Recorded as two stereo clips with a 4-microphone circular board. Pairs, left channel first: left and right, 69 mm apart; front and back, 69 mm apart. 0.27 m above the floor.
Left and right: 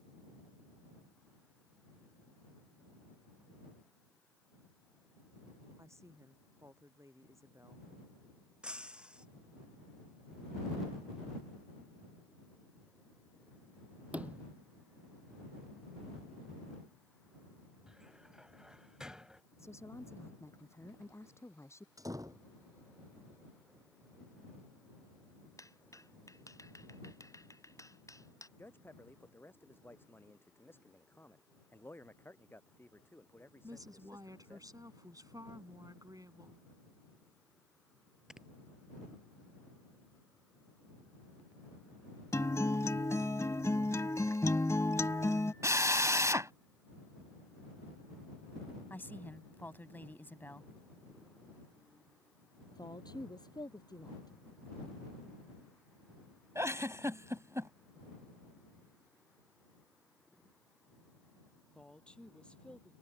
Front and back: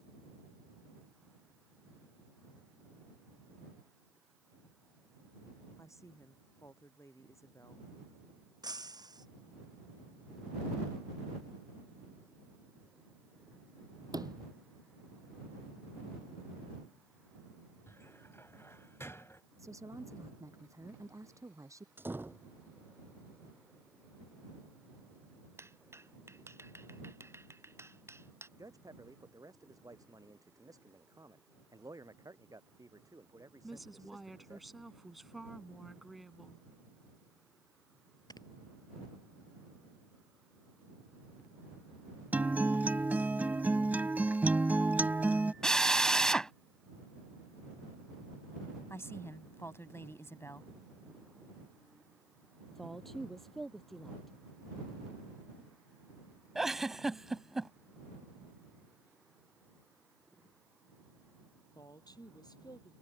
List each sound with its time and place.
5.8 s a woman speaking: 45° right
8.6 s breaking glass: 165° right
14.1 s a sliding door: 160° right
17.9 s a cupboard door: 15° right
19.6 s a woman speaking: 140° left
22.0 s a door slam: 120° right
25.6 s a clap: 130° left
28.6 s a man speaking: 145° left
33.6 s a woman speaking: 90° right
38.3 s snoring: 10° right
42.3 s a guitar: 120° left
45.6 s a drill: 80° right
48.9 s a woman speaking: 35° left
52.8 s a woman speaking: 85° left
56.5 s a giggle: 100° right
61.8 s a woman speaking: 15° left